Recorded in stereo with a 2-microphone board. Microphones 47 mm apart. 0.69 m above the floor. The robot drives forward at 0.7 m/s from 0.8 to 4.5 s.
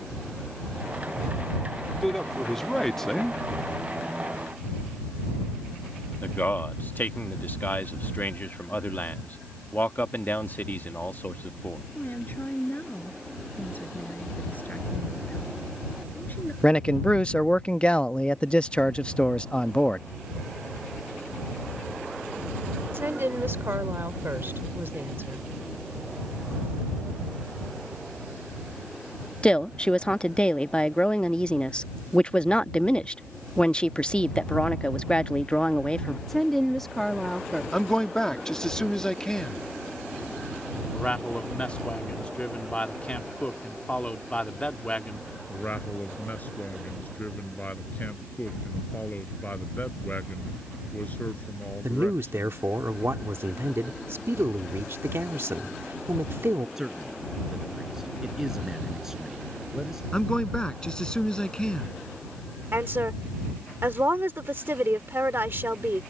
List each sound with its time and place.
2.0 s a man speaking: 5° left (ahead or behind); by 3.4 s 15° left (ahead or behind)
6.2 s a man speaking: 45° left (ahead or behind)
11.9 s a woman speaking: 40° left (ahead or behind)
16.6 s a man speaking: 25° left (ahead or behind)
22.9 s a woman speaking: 55° right (ahead or behind)
29.4 s a woman speaking: 25° left (ahead or behind)
36.3 s a woman speaking: 5° left (ahead or behind)
37.7 s a man speaking: 15° left (ahead or behind)
40.9 s a man speaking: 30° left (ahead or behind)
45.5 s a man speaking: 40° left (ahead or behind)
51.8 s a man speaking: 65° right (ahead or behind)
56.8 s a man speaking: 10° right (ahead or behind)
60.1 s a man speaking: 20° left (ahead or behind)
62.7 s a woman speaking: 55° right (ahead or behind)